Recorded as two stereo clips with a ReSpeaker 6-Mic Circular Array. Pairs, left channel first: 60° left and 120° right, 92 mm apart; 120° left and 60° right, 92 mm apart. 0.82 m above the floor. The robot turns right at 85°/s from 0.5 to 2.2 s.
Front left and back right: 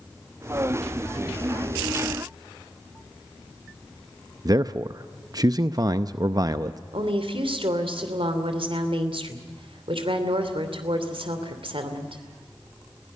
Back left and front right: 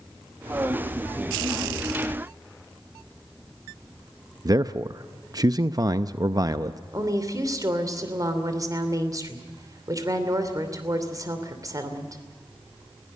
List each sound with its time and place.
4.5 s a man speaking: 90° right, 0.5 m
6.9 s a woman speaking: 110° right, 2.5 m